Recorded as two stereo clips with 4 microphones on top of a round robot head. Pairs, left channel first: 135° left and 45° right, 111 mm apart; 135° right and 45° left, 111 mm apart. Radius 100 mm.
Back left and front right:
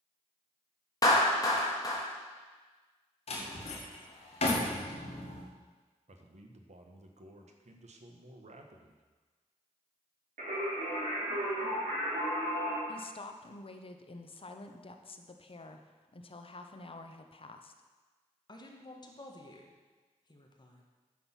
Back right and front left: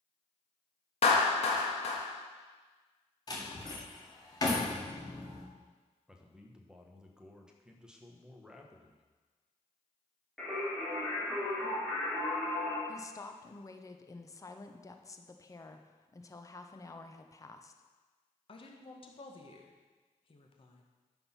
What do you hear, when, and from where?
1.0 s a clap: 165° right, 1.7 m
3.3 s a door slam: 165° left, 1.9 m
6.1 s a man speaking: 40° right, 1.3 m
10.4 s singing: 50° right, 3.5 m
12.9 s a woman speaking: 165° left, 0.9 m
18.5 s a woman speaking: 175° right, 1.5 m